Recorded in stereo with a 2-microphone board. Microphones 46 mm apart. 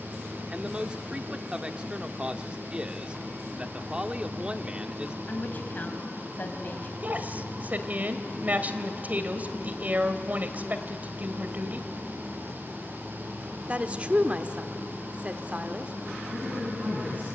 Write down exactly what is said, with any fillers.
And the most frequent of external causes is that the folly of one man is on which account does it make? Yes, said Anne, mashing the potatoes with the air of one expected to do her duty. That is true, my son, said Silas.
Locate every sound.
0.5 s a man speaking: 25° right (ahead or behind), 0.8 m
5.3 s a woman speaking: 35° left (ahead or behind), 3.5 m
7.0 s a woman speaking: 35° right (ahead or behind), 1.7 m
13.7 s a woman speaking: 30° right (ahead or behind), 1.1 m
16.3 s a man speaking: 40° right (ahead or behind), 5.5 m